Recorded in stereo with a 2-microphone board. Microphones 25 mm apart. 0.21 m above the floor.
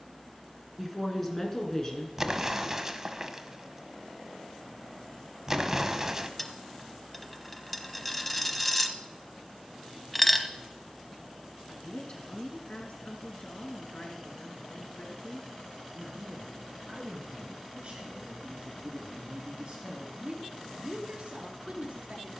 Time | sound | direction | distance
0.8 | a woman speaking | centre (ahead or behind) | 2.5 m
2.2 | an explosion | 20° right (ahead or behind) | 0.7 m
6.4 | a dropped coin | centre (ahead or behind) | 0.7 m
11.7 | a woman speaking | 60° left (ahead or behind) | 2.5 m
15.9 | a man speaking | 45° right (ahead or behind) | 2.5 m
20.1 | a woman speaking | 55° right (ahead or behind) | 2.5 m